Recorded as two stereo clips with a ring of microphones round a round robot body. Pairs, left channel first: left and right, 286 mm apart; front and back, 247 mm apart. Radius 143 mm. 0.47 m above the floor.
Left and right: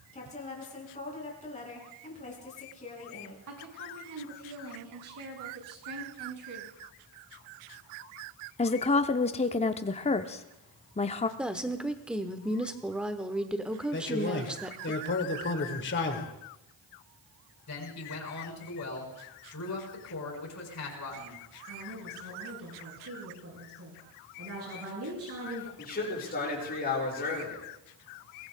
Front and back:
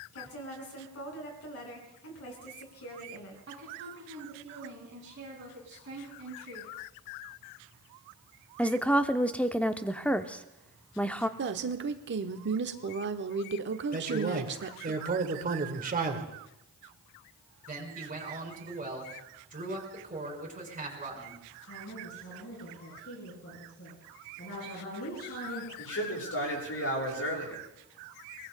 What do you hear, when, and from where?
0.1 s a woman speaking: 25° left, 4.5 m
3.5 s a woman speaking: 125° right, 4.5 m
8.6 s a woman speaking: 75° left, 0.7 m
11.4 s a woman speaking: 175° right, 1.1 m
13.9 s a man speaking: 130° left, 2 m
17.7 s a man speaking: 120° left, 4.5 m
21.7 s a woman speaking: 45° right, 5.5 m
25.8 s a man speaking: 30° left, 8 m